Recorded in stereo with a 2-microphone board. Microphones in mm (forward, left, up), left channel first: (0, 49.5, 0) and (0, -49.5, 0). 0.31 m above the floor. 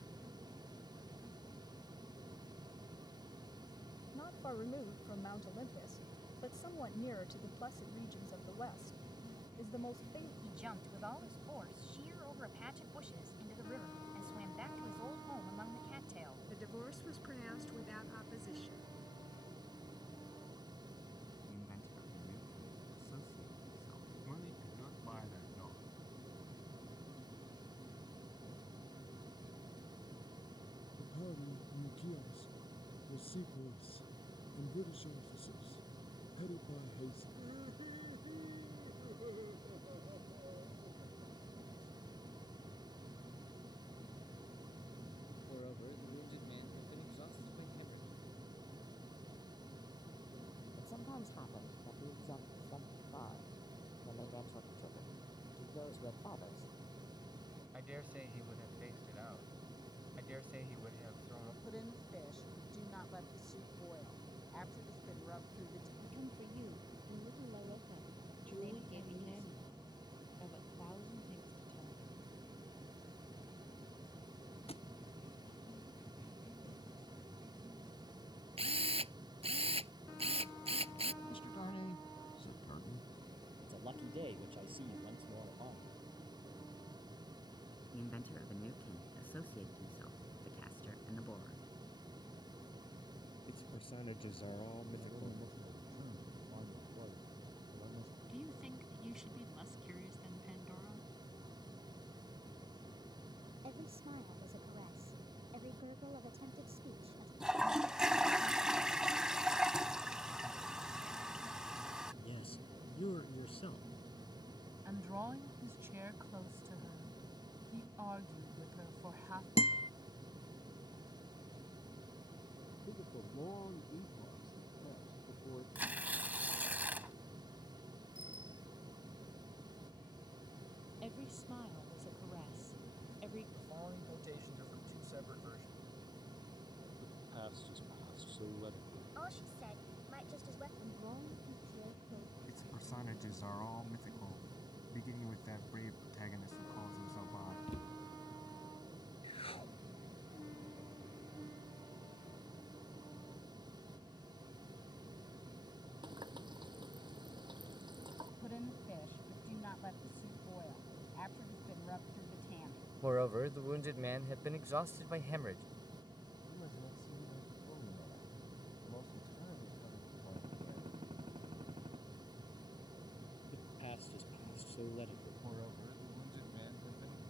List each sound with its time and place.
4.1 s a woman speaking: 40° left (ahead or behind)
10.4 s a woman speaking: 10° right (ahead or behind)
16.5 s a woman speaking: centre (ahead or behind)
21.5 s a man speaking: 25° left (ahead or behind)
24.2 s a man speaking: 5° left (ahead or behind)
31.0 s a man speaking: 70° left (ahead or behind)
37.4 s laughter: 70° right (ahead or behind)
45.5 s a man speaking: 70° left (ahead or behind)
50.8 s a woman speaking: 35° left (ahead or behind)
57.7 s a man speaking: 15° right (ahead or behind)
61.6 s a woman speaking: 5° left (ahead or behind)
66.0 s a woman speaking: 80° right
68.5 s a woman speaking: 15° left (ahead or behind)
74.7 s a thud: 75° left (ahead or behind)
78.6 s a drill: 75° right (ahead or behind)
81.2 s a man speaking: 60° left (ahead or behind)
83.6 s a man speaking: 60° right (ahead or behind)
87.9 s a man speaking: 20° left (ahead or behind)
93.4 s a man speaking: 60° left (ahead or behind)
95.0 s a man speaking: 85° right
98.3 s a woman speaking: 5° right (ahead or behind)
103.6 s a woman speaking: 70° right (ahead or behind)
107.4 s a toilet flushing: 5° right (ahead or behind)
112.2 s a man speaking: 65° left (ahead or behind)
114.8 s a woman speaking: 25° right (ahead or behind)
119.6 s a guitar: 85° left
122.9 s a man speaking: 45° left (ahead or behind)
125.8 s tearing paper: 15° right (ahead or behind)
128.2 s a bicycle bell: 60° right (ahead or behind)
131.0 s a woman speaking: centre (ahead or behind)
133.6 s a man speaking: 35° right (ahead or behind)
137.0 s a man speaking: 50° right (ahead or behind)
139.2 s a woman speaking: 5° right (ahead or behind)
140.8 s a woman speaking: 75° right (ahead or behind)
142.4 s a man speaking: 35° left (ahead or behind)
147.7 s a thud: 75° left (ahead or behind)
149.2 s a whoosh: 65° left (ahead or behind)
156.0 s a running tap: 50° right (ahead or behind)
158.4 s a woman speaking: 20° left (ahead or behind)
163.0 s a man speaking: 25° right (ahead or behind)
166.5 s a man speaking: 50° left (ahead or behind)
170.4 s a gunshot: 65° right (ahead or behind)
173.5 s a man speaking: 80° left
175.4 s a man speaking: 50° right (ahead or behind)